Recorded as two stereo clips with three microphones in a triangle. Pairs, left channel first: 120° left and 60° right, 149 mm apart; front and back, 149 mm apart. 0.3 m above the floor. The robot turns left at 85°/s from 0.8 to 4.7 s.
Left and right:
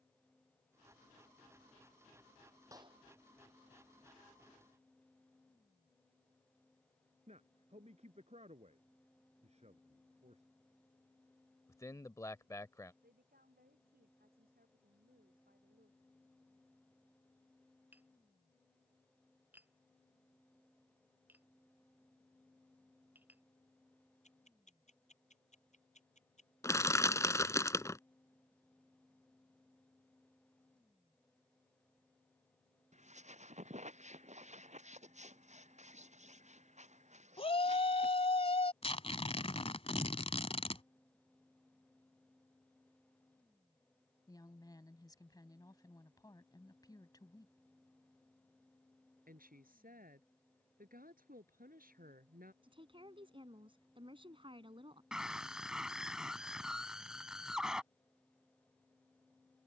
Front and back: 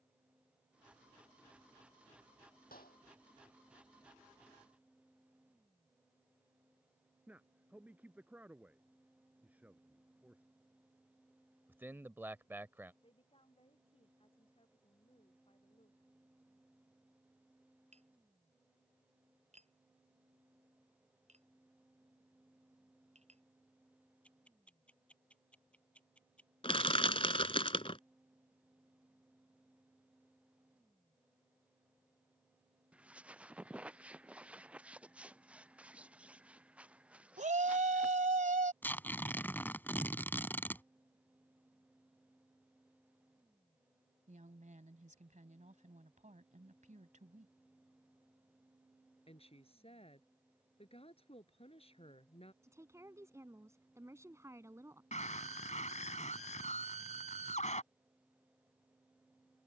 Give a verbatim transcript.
Now, help me keep the crowd away. He shoves me forcefully. Within the black background, they become very cute as interpreting mood by the loop. The young man and his companion often went apart and appeared to weep. And she said, the gods will punish her now. To take care of these animals, the merchant hired a little...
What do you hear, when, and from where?
2.7 s a clap: 10° left; by 3.0 s 15° right
7.3 s a man speaking: 100° right
11.7 s a man speaking: 130° left
13.0 s a woman speaking: 55° right
17.9 s tapping: 140° right
24.2 s ticking: 80° left
26.6 s crushing: 50° left
32.9 s a squeak: 100° right
37.4 s a shout: 160° left
38.8 s tearing paper: 75° left
44.3 s a woman speaking: straight behind
49.3 s a woman speaking: 50° right
52.6 s a woman speaking: 110° right
55.1 s a scream: 25° left